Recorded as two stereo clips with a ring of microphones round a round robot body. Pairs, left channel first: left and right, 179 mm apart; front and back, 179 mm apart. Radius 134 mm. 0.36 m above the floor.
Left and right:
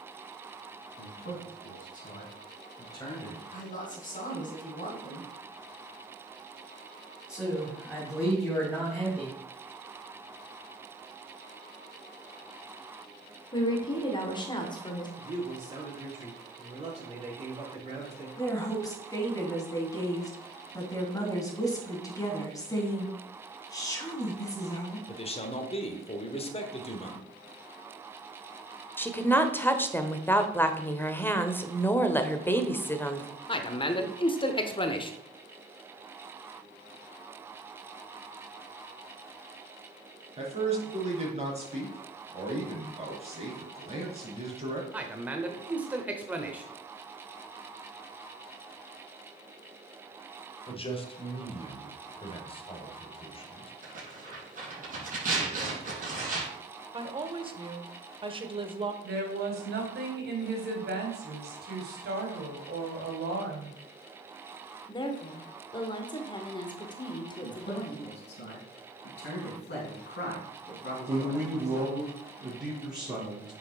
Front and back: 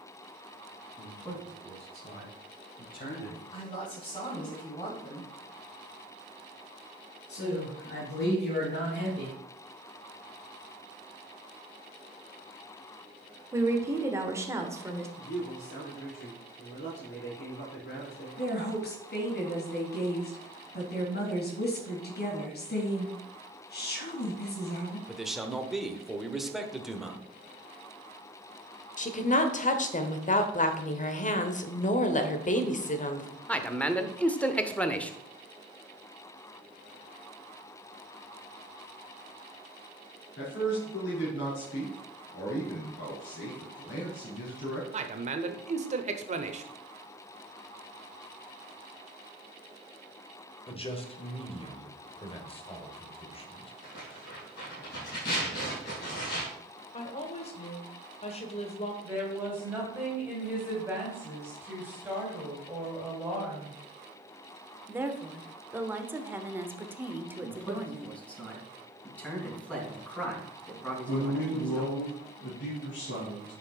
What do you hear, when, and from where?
1.0 s a man speaking: 75° left, 4 m; by 3.4 s 5° left, 2.5 m
3.5 s a woman speaking: 60° left, 3 m
7.3 s a man speaking: 5° right, 3 m
13.5 s a woman speaking: 120° left, 1.5 m
15.2 s a man speaking: 35° right, 5.5 m
18.4 s a woman speaking: 20° left, 3 m
25.1 s a man speaking: 90° left, 1.4 m
29.0 s a woman speaking: 15° left, 1.2 m
33.5 s a man speaking: 75° left, 1.0 m
40.4 s a man speaking: 40° right, 5 m
44.9 s a man speaking: 170° right, 1.0 m
50.7 s a man speaking: 45° left, 2 m
53.8 s tearing paper: 50° right, 5 m
56.9 s a woman speaking: 40° right, 1.2 m
59.0 s a woman speaking: 100° right, 2.5 m
64.9 s a woman speaking: 115° left, 1.2 m
67.4 s a man speaking: 80° left, 4 m
71.1 s a man speaking: 25° right, 5 m